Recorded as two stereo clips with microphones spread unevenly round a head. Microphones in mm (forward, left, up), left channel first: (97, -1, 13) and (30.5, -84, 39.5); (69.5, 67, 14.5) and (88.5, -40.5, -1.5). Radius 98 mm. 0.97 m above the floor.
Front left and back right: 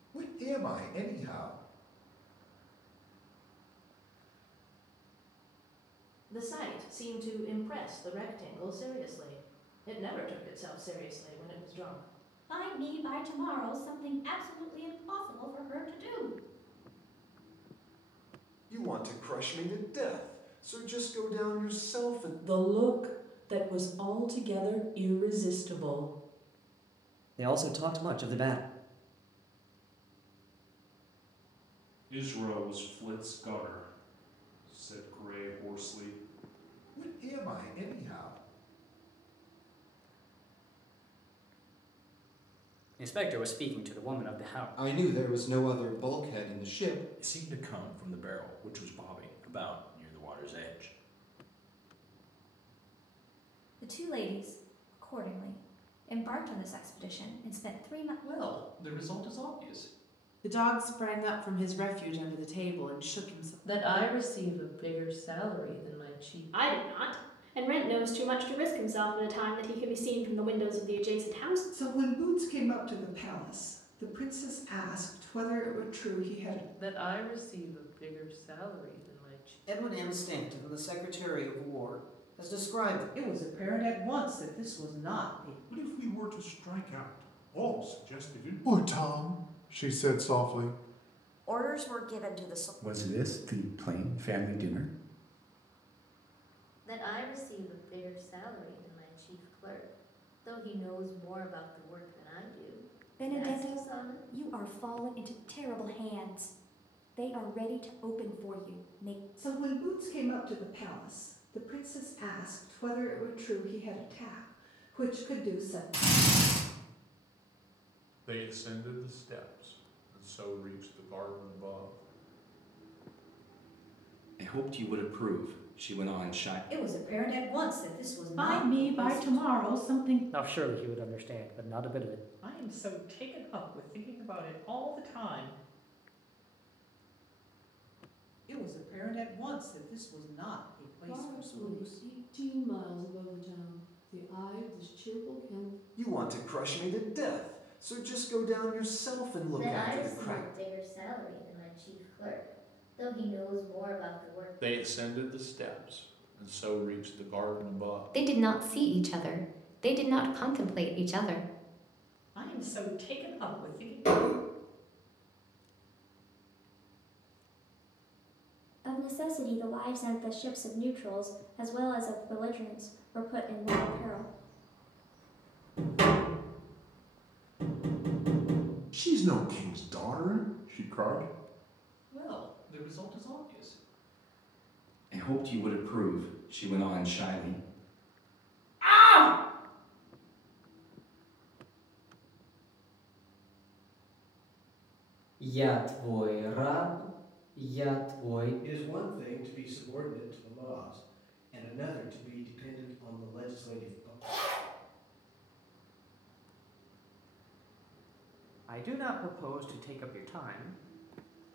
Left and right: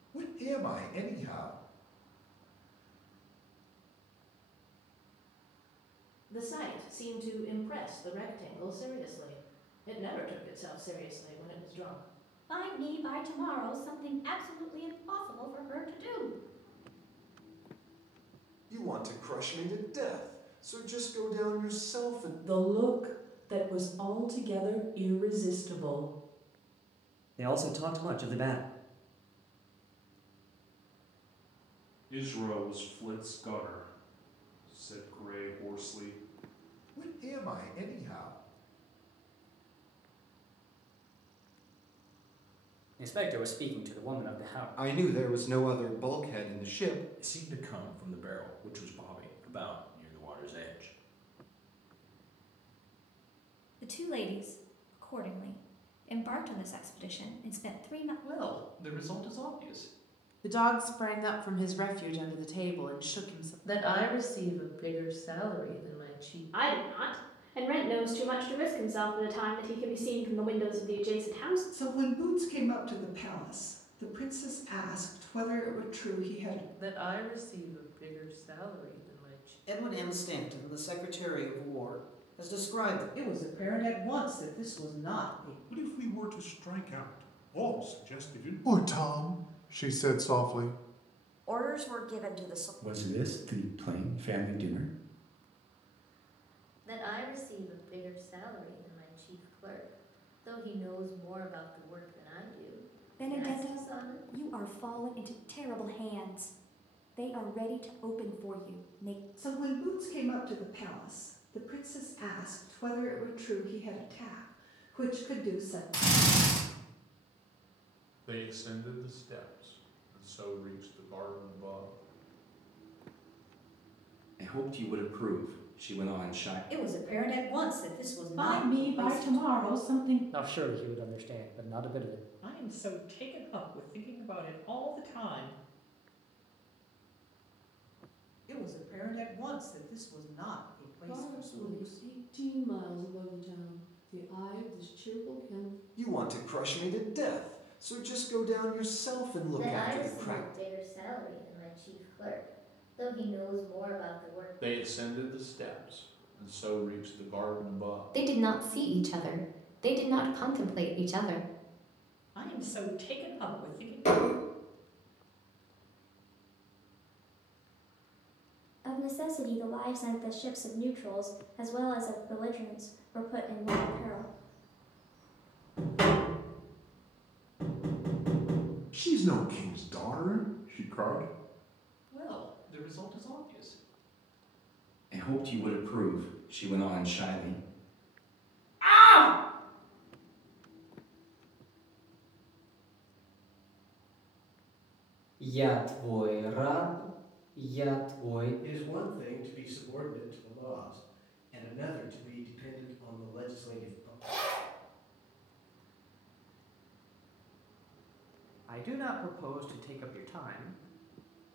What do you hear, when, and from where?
0.1 s a man speaking: 85° left, 1.0 m
6.3 s a woman speaking: 115° left, 0.8 m
12.5 s a woman speaking: 55° left, 2 m
18.7 s a man speaking: 20° right, 1.5 m
22.4 s a woman speaking: 105° right, 0.8 m
27.4 s a man speaking: 85° right, 0.5 m
32.1 s a man speaking: 170° left, 0.8 m
37.0 s a man speaking: 45° left, 1.2 m
43.0 s a man speaking: 35° right, 0.9 m
44.8 s a man speaking: 25° left, 1.1 m
47.2 s a man speaking: 55° right, 0.8 m
53.8 s a woman speaking: 100° left, 0.6 m
58.2 s a woman speaking: 20° left, 1.6 m
60.4 s a woman speaking: 45° left, 0.8 m
63.6 s a woman speaking: 45° left, 1.3 m
66.5 s a woman speaking: 155° right, 0.7 m
71.7 s a woman speaking: 95° left, 2.5 m
76.8 s a woman speaking: 15° right, 1.1 m
79.7 s a man speaking: 75° left, 1.1 m
83.2 s a woman speaking: 140° left, 0.6 m
85.7 s a man speaking: 90° left, 0.8 m
88.7 s a man speaking: 45° left, 0.7 m
91.5 s a woman speaking: 10° right, 0.8 m
92.8 s a man speaking: 60° right, 0.9 m
96.8 s a woman speaking: 10° right, 1.5 m
103.2 s a woman speaking: 30° left, 0.9 m
109.4 s a woman speaking: 50° left, 1.1 m
115.9 s a drill: 50° left, 2.0 m
118.3 s a man speaking: 60° right, 1.0 m
124.4 s a man speaking: 125° right, 0.6 m
126.7 s a woman speaking: 60° left, 1.9 m
128.4 s a woman speaking: 45° right, 1.5 m
130.3 s a man speaking: 45° right, 0.5 m
132.4 s a woman speaking: 145° left, 0.7 m
138.5 s a woman speaking: 40° left, 1.5 m
141.1 s a woman speaking: 60° left, 0.9 m
146.0 s a man speaking: 105° left, 0.7 m
149.6 s a woman speaking: 70° left, 1.8 m
154.6 s a man speaking: 125° right, 0.6 m
158.1 s a woman speaking: 35° right, 1.1 m
162.3 s a woman speaking: 60° left, 1.8 m
164.1 s dishes clattering: 85° left, 1.2 m
168.8 s a woman speaking: 35° left, 1.6 m
173.7 s tapping: 165° right, 0.9 m
178.9 s a man speaking: 175° left, 0.5 m
182.1 s a woman speaking: 60° left, 2.5 m
185.1 s a man speaking: 60° left, 2.5 m
188.8 s a shout: 70° left, 1.6 m
195.4 s a man speaking: 70° left, 2 m
198.6 s a man speaking: 100° left, 1.2 m
204.2 s a zipper: 25° left, 1.9 m
208.7 s a man speaking: 60° right, 0.6 m